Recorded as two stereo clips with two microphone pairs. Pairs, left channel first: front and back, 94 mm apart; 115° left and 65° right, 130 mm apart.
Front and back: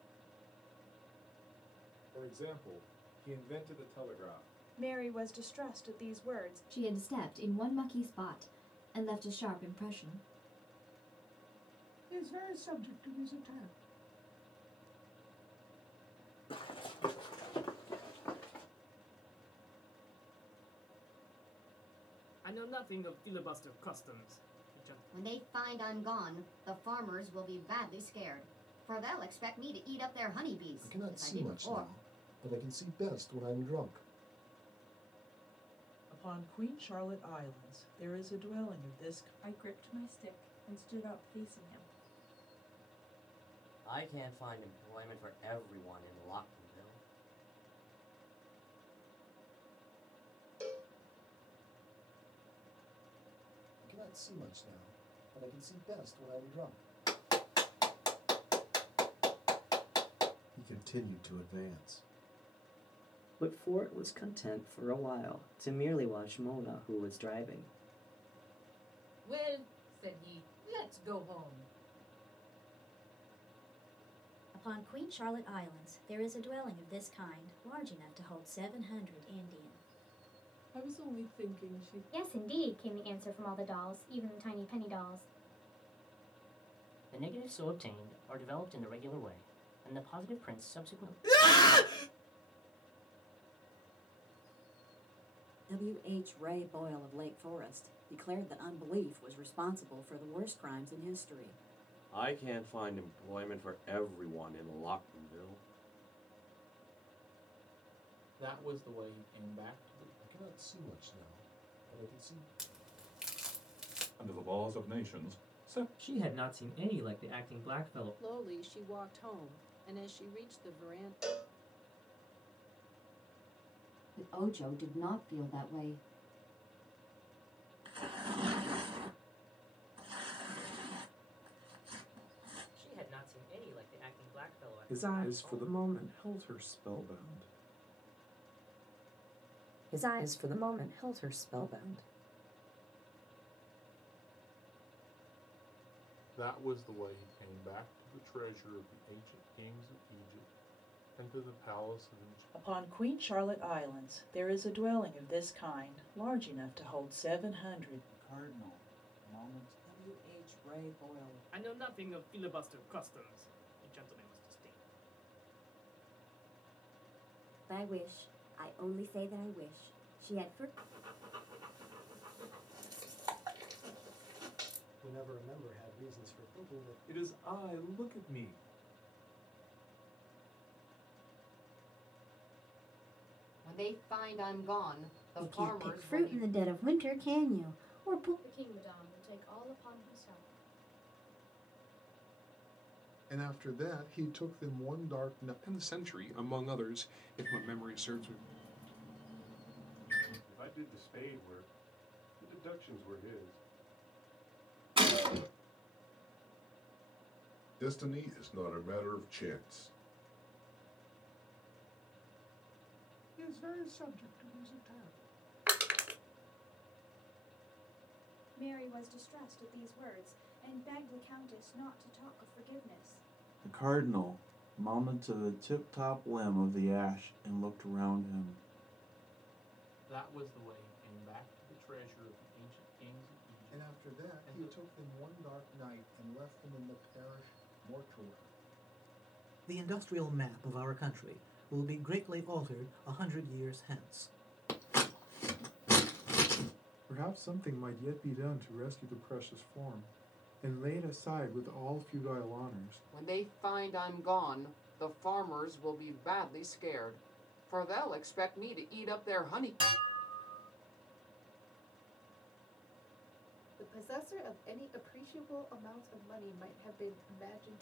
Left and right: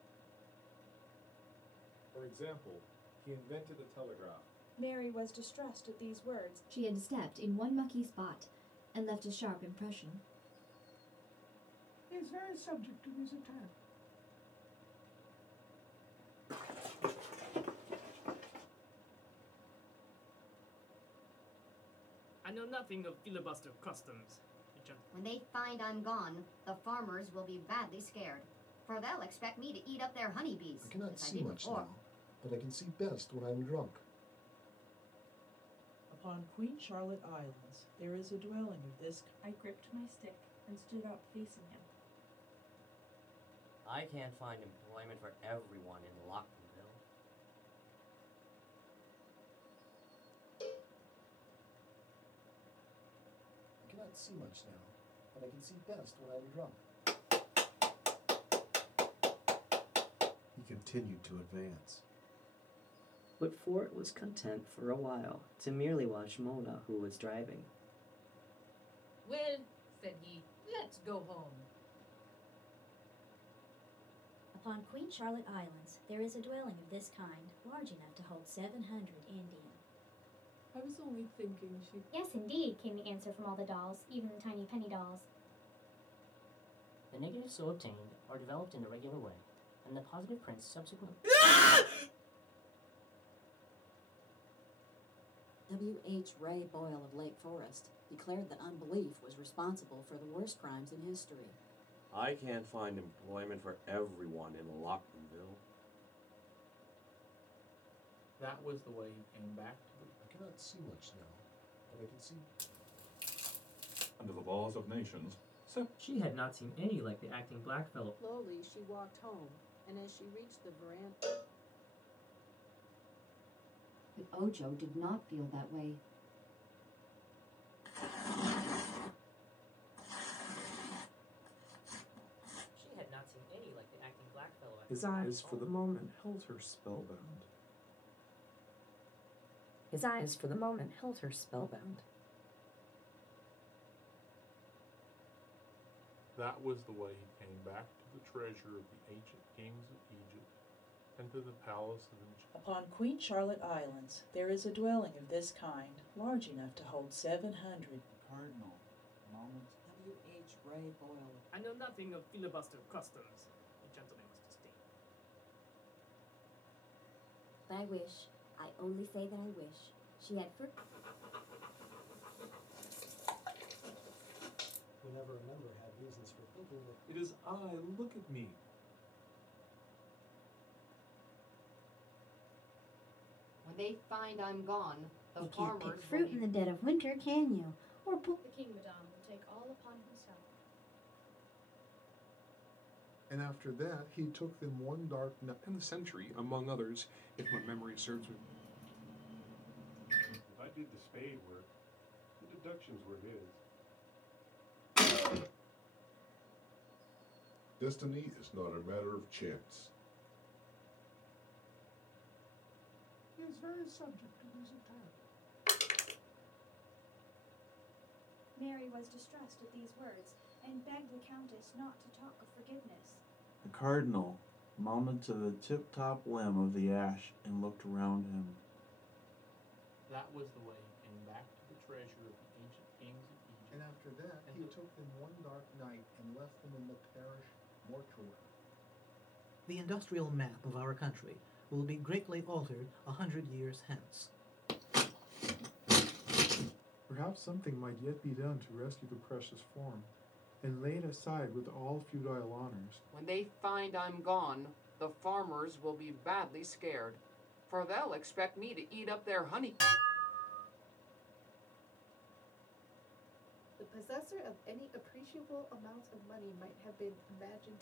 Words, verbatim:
For example, he invented the telegraph. Mary was distressed at these words. She had stepped in one mucky spot and left a sharp impression. He is very subject to his attack. I know nothing of filibuster customs. When they find I'm gone, the farmers will be badly scared, for they'll expect me to eat up their honeybees. I cannot see much now, but I can see best when I'm drunk. Upon Queen Charlotte Islands, there is a dwelling of this. I gripped my stick and stood up facing him. I can't find employment for everyone in Locktonville. I cannot see much now, but I can see best when I'm drunk. He continued to advance. But Fort was content for a while to merely watch Mona, who was driving. Well, said he, let's go home. Upon Queen Charlotte Islands, there is a dwelling of this kind, large enough to hold seven hundred Indian. I was only thinking she... Yes, indeed, came the answer from all the dolls, even the tiny penny dolls. The negatives so obtained are developed in the regular way, and the positive prints subsequently... W H Ray Boyle of Lake Forest declared that unbelief was responsible for the worst crimes in history. I can't find employment for everyone in Locktonville. That was the way he came back to the... I cannot see much now, but I can see... Under the laws of nations, so... She had not seen any like the acting blackfellow. Slowly she walked home, and as she reached the veranda... But Ojo did not feel that way. She had not seen any like the acting blackfellow. His eyes, for the moment, held her spellbound. His eyes, for the moment, held her spellbound. That was the way he came back to the treasure of the ancient kings of Egypt, and to the palace of Egypt. Upon Queen Charlotte Islands, there is a dwelling of this kind, large enough to hold seven hundred. Cardinal, moment. W H Ray Boyle. I know nothing of filibuster customs. The gentleman was distinct. I wish, I only say that I wish, she had for... We never remember had reasons for thinking that... It is I, look at me. When they find I'm gone, the you farmers... You can't pick fruit in the dead of winter, can you? Or pull... The king, madame, will take all upon himself. And after that, he took them one dark night in the century, among others, if my memory serves me. If I did the spade work, the deductions were his. Destiny is not a matter of chance. He is very subject to his attack. Mary was distressed at these words, and begged the Countess not to talk of forgiveness. The Cardinal mounted to the tip-top limb of the ash and looked around him. That was the way he came back to the treasure of the ancient kings of Egypt. And after that, and he took them one dark night and left them in the parish mortuary. The industrial map of our country will be greatly altered a hundred years hence. Perhaps something might yet be done to rescue the precious form, and lay it aside with all feudal honors. When they find I'm gone, the farmers will be badly scared, for they'll expect me to eat up their honey. The possessor of any appreciable amount of money might have been imagined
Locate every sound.
2.1 s a man speaking: straight behind, 1.5 m; by 4.5 s 55° right, 1.7 m
4.8 s a woman speaking: 105° left, 1.1 m
6.7 s a woman speaking: 80° right, 2.5 m
12.1 s a man speaking: 170° right, 1.9 m
16.5 s running footsteps: 10° right, 1.6 m; by 18.6 s 70° right, 2.5 m
22.4 s a man speaking: 20° left, 1.3 m
25.1 s a woman speaking: 170° right, 2 m
30.8 s a man speaking: 165° right, 1.1 m
36.1 s a woman speaking: 80° right, 1.6 m
39.4 s a woman speaking: 60° right, 2.5 m
43.9 s a man speaking: straight ahead, 1.4 m
50.6 s a cowbell: 135° left, 1.5 m
53.8 s a man speaking: 140° right, 1.7 m
57.1 s a clap: 40° right, 2 m
60.6 s a man speaking: 20° right, 2 m
63.4 s a man speaking: 15° right, 0.8 m
69.2 s a woman speaking: 165° right, 1.4 m
74.5 s a woman speaking: 85° right, 1.4 m
80.7 s a woman speaking: 125° right, 0.9 m
82.1 s a woman speaking: 75° right, 1.8 m
87.1 s a man speaking: 80° left, 1.0 m
91.2 s a scream: 35° right, 2 m
95.7 s a woman speaking: 135° left, 0.9 m
102.1 s a man speaking: 45° right, 0.7 m
108.4 s a man speaking: 175° right, 1.3 m
110.2 s a man speaking: 155° right, 1.8 m
112.6 s a crack: 95° right, 1.3 m
114.2 s a man speaking: 130° right, 1.5 m
116.0 s a man speaking: 160° right, 2.5 m
118.2 s a woman speaking: 95° left, 0.8 m
121.2 s a cowbell: 95° right, 2 m
124.2 s a woman speaking: 60° right, 2.5 m
127.8 s tearing paper: 175° right, 1.5 m
132.8 s a man speaking: 100° right, 1.9 m
134.9 s a woman speaking: 160° left, 1.0 m
139.9 s a woman speaking: 175° right, 0.8 m
146.4 s a man speaking: 5° right, 1.0 m
152.5 s a woman speaking: 105° left, 1.0 m
158.1 s a man speaking: 55° right, 2.5 m
159.8 s a woman speaking: 75° right, 2.5 m
161.5 s a man speaking: 130° left, 0.9 m
167.7 s a woman speaking: 145° left, 1.0 m
170.8 s breathing: 165° left, 1.2 m
175.0 s a man speaking: 110° left, 1.3 m
177.1 s a man speaking: 60° right, 1.7 m
183.6 s a woman speaking: 80° right, 2.5 m
185.4 s a woman speaking: 165° left, 1.2 m
188.4 s a woman speaking: 40° right, 2.0 m
193.3 s a man speaking: 115° right, 0.8 m
195.6 s a man speaking: 100° right, 0.7 m
197.4 s a microwave: 65° right, 2.5 m
200.5 s a man speaking: 55° right, 2 m
205.0 s a gunshot: 160° right, 1.4 m
207.8 s a man speaking: 90° right, 1.6 m
213.4 s a man speaking: 80° left, 1.1 m
215.7 s crushing: 110° left, 1.1 m
218.6 s a woman speaking: 50° right, 2 m
223.6 s a man speaking: 175° left, 0.8 m
230.1 s a man speaking: 85° right, 2.5 m
233.7 s a man speaking: 140° right, 1.4 m
239.7 s a man speaking: 135° right, 0.9 m
244.7 s scissors: 35° right, 1.4 m
247.1 s a man speaking: 170° left, 1.1 m
253.1 s a woman speaking: 10° right, 1.1 m
259.8 s dishes clattering: 165° right, 1.7 m
263.8 s a woman speaking: 55° left, 1.1 m